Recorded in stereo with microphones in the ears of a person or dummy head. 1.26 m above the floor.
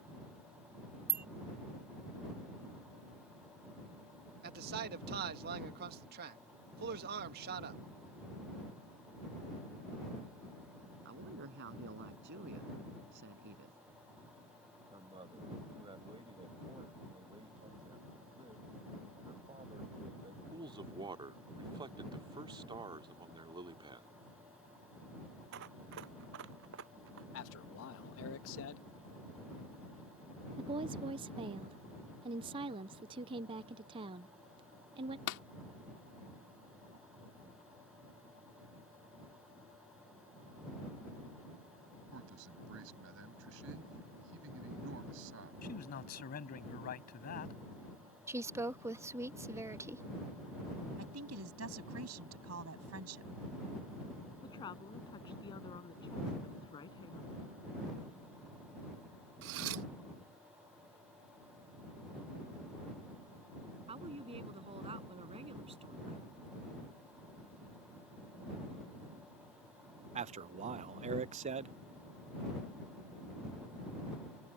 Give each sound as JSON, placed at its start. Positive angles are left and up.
{"t": 1.1, "sound": "a bicycle bell", "side_deg": -15}
{"t": 4.4, "sound": "a man speaking", "side_deg": -60}
{"t": 11.1, "sound": "a woman speaking", "side_deg": -60}
{"t": 14.9, "sound": "a man speaking", "side_deg": -30}
{"t": 20.5, "sound": "a man speaking", "side_deg": -20}
{"t": 25.5, "sound": "running footsteps", "side_deg": -60}
{"t": 27.3, "sound": "a man speaking", "side_deg": 75}
{"t": 30.6, "sound": "a woman speaking", "side_deg": -30}
{"t": 35.3, "sound": "a pop", "side_deg": 65}
{"t": 42.1, "sound": "a man speaking", "side_deg": -70}
{"t": 45.6, "sound": "a man speaking", "side_deg": 55}
{"t": 48.3, "sound": "a woman speaking", "side_deg": -20}
{"t": 51.0, "sound": "a woman speaking", "side_deg": -85}
{"t": 54.4, "sound": "a woman speaking", "side_deg": 30}
{"t": 59.4, "sound": "cutlery clinking", "side_deg": -70}
{"t": 63.9, "sound": "a woman speaking", "side_deg": -30}
{"t": 70.2, "sound": "a man speaking", "side_deg": -35}